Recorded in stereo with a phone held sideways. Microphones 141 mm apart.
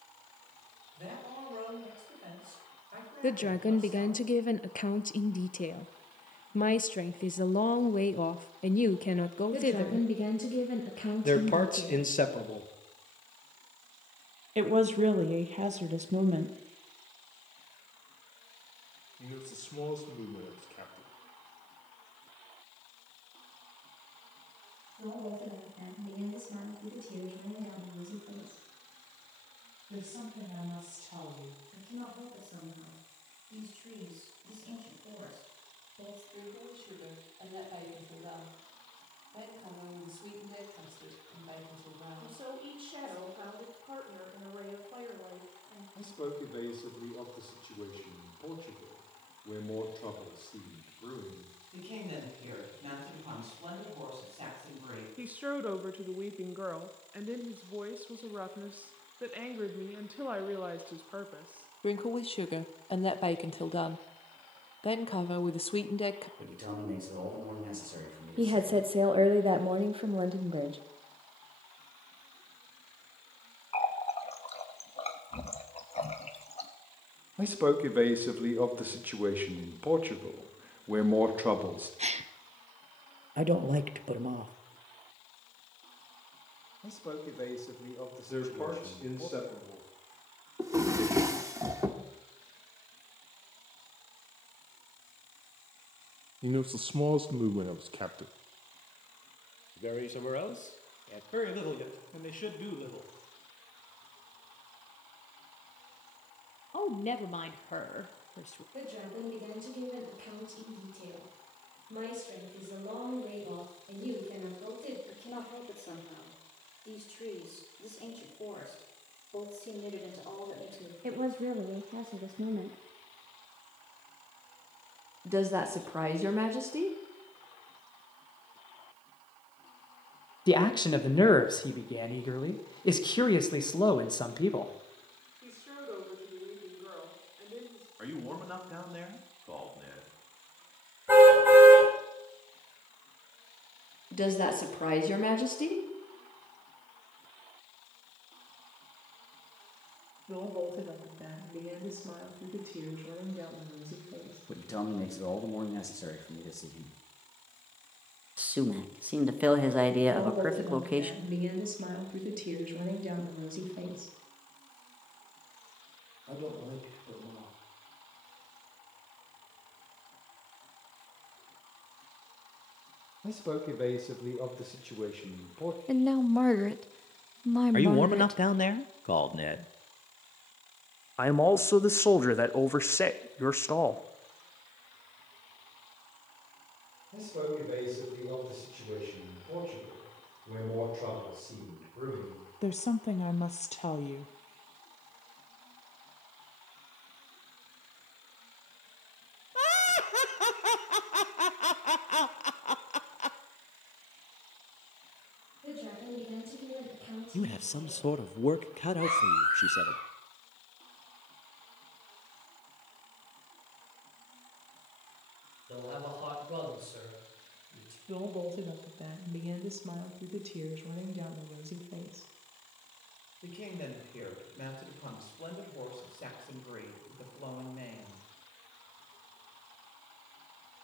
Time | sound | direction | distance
0.9 | a man speaking | 80° right | 8 m
3.2 | a woman speaking | 70° left (ahead or behind) | 0.7 m
9.5 | a woman speaking | 70° left (ahead or behind) | 1.8 m
11.2 | a man speaking | 70° left (ahead or behind) | 1.3 m
14.6 | a woman speaking | 55° right (ahead or behind) | 1.3 m
19.2 | a man speaking | 60° left (ahead or behind) | 2.5 m
25.0 | a woman speaking | 85° right | 10 m
29.9 | a woman speaking | 55° right (ahead or behind) | 9 m
31.7 | a woman speaking | 70° right (ahead or behind) | 7 m
36.3 | a woman speaking | 35° right (ahead or behind) | 7 m
42.2 | a woman speaking | 40° right (ahead or behind) | 3.5 m
46.0 | a man speaking | 35° left (ahead or behind) | 3.5 m
51.7 | a woman speaking | 45° right (ahead or behind) | 8.5 m
55.2 | a woman speaking | 10° right (ahead or behind) | 1.0 m
61.8 | a woman speaking | 40° left (ahead or behind) | 0.9 m
66.4 | a man speaking | 80° right | 5 m
68.4 | a woman speaking | 40° right (ahead or behind) | 1.3 m
73.7 | a running tap | 50° left (ahead or behind) | 1.1 m
77.4 | a man speaking | 15° right (ahead or behind) | 1.7 m
82.0 | a gasp | 50° right (ahead or behind) | 0.6 m
83.4 | a man speaking | 70° right (ahead or behind) | 0.9 m
86.8 | a man speaking | 20° left (ahead or behind) | 2.5 m
88.3 | a man speaking | 15° left (ahead or behind) | 2.5 m
90.6 | a drawer | 20° right (ahead or behind) | 1.2 m
96.4 | a man speaking | 40° right (ahead or behind) | 0.6 m
99.8 | a man speaking | 60° left (ahead or behind) | 1.3 m
101.3 | a man speaking | 70° left (ahead or behind) | 2 m
106.7 | a woman speaking | 55° left (ahead or behind) | 0.8 m
108.7 | a woman speaking | 70° right (ahead or behind) | 6 m
115.1 | a woman speaking | 40° left (ahead or behind) | 5 m
121.0 | a woman speaking | 75° right (ahead or behind) | 1.1 m
125.2 | a woman speaking | 20° right (ahead or behind) | 1.3 m
130.5 | a man speaking | 30° left (ahead or behind) | 1.3 m
135.4 | a woman speaking | 20° right (ahead or behind) | 5.5 m
138.0 | a man speaking | 5° right (ahead or behind) | 3 m
141.1 | a car horn | 15° right (ahead or behind) | 5.5 m
144.1 | a woman speaking | 70° left (ahead or behind) | 2.5 m
150.3 | a woman speaking | 20° right (ahead or behind) | 2.5 m
154.5 | a man speaking | 20° left (ahead or behind) | 1.5 m
158.4 | a man speaking | 10° right (ahead or behind) | 1.4 m
160.1 | a woman speaking | 80° right | 3 m
166.3 | a man speaking | 35° right (ahead or behind) | 4 m
173.2 | a man speaking | centre (ahead or behind) | 1.5 m
175.9 | a woman speaking | 5° left (ahead or behind) | 0.7 m
177.7 | a man speaking | 65° left (ahead or behind) | 0.6 m
181.2 | a man speaking | 15° left (ahead or behind) | 0.7 m
187.1 | a man speaking | 80° right | 6.5 m
192.6 | a woman speaking | 50° left (ahead or behind) | 0.5 m
199.6 | laughter | 55° left (ahead or behind) | 0.6 m
205.6 | a woman speaking | 45° right (ahead or behind) | 8.5 m
207.3 | a man speaking | 55° left (ahead or behind) | 0.5 m
209.0 | a baby crying | 80° right | 5.5 m
215.7 | a man speaking | 80° right | 6 m
218.1 | a woman speaking | 45° right (ahead or behind) | 1.8 m
223.4 | a woman speaking | 80° left | 3 m